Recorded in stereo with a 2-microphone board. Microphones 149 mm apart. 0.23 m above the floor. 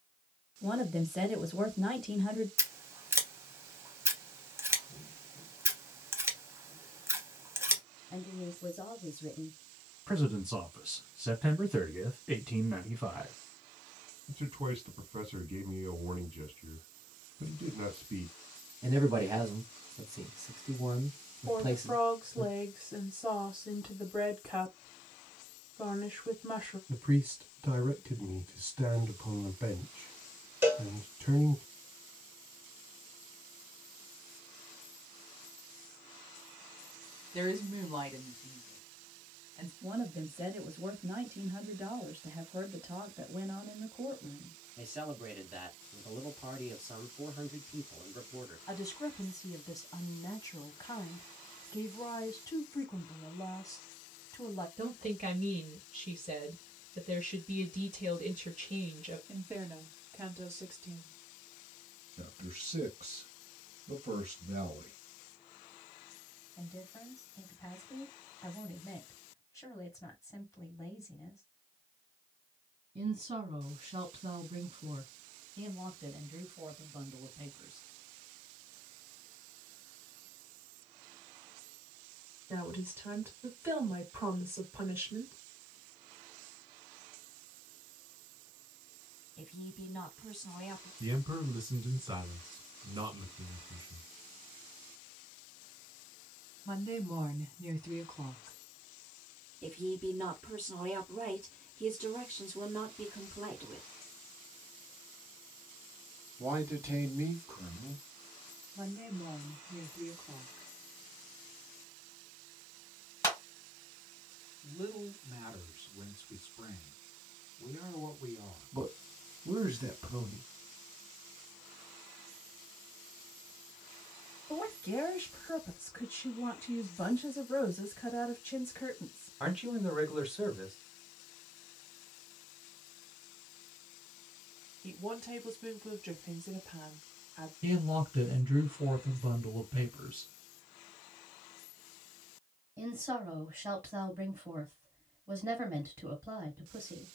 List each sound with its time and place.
0.6 s a woman speaking: centre (ahead or behind), 1.0 m
2.6 s scissors: 20° right (ahead or behind), 0.5 m
8.1 s a woman speaking: 10° left (ahead or behind), 1.6 m
10.1 s a man speaking: 10° right (ahead or behind), 1.6 m
14.3 s a man speaking: 40° right (ahead or behind), 2.0 m
18.8 s a man speaking: 25° right (ahead or behind), 1.5 m
21.5 s a woman speaking: 10° right (ahead or behind), 1.7 m
26.9 s a man speaking: 10° right (ahead or behind), 1.7 m
30.6 s a cowbell: 15° right (ahead or behind), 0.9 m
37.3 s a woman speaking: 40° right (ahead or behind), 1.9 m
39.8 s a woman speaking: 15° right (ahead or behind), 1.0 m
44.8 s a man speaking: 10° right (ahead or behind), 1.4 m
48.7 s a woman speaking: 25° left (ahead or behind), 1.2 m
54.8 s a woman speaking: 45° right (ahead or behind), 1.4 m
59.3 s a woman speaking: 15° right (ahead or behind), 1.2 m
62.2 s a man speaking: 40° right (ahead or behind), 1.4 m
66.6 s a woman speaking: 20° left (ahead or behind), 1.3 m
73.0 s a woman speaking: 40° right (ahead or behind), 2.0 m
75.6 s a woman speaking: 35° right (ahead or behind), 1.6 m
82.5 s a woman speaking: 15° right (ahead or behind), 1.6 m
89.4 s a woman speaking: centre (ahead or behind), 1.5 m
91.0 s a man speaking: 25° right (ahead or behind), 1.8 m
96.7 s a woman speaking: 25° right (ahead or behind), 1.9 m
99.6 s a woman speaking: 15° right (ahead or behind), 1.4 m
106.4 s a man speaking: 20° right (ahead or behind), 1.5 m
108.8 s a woman speaking: 20° right (ahead or behind), 1.6 m
113.2 s a clap: 20° left (ahead or behind), 1.3 m
114.6 s a man speaking: 20° right (ahead or behind), 1.6 m
118.7 s a man speaking: 20° right (ahead or behind), 2.0 m
124.5 s a woman speaking: 15° left (ahead or behind), 1.0 m
129.4 s a man speaking: 5° right (ahead or behind), 1.1 m
134.8 s a woman speaking: centre (ahead or behind), 1.0 m
137.6 s a woman speaking: 20° right (ahead or behind), 1.6 m
142.8 s a woman speaking: 15° right (ahead or behind), 1.8 m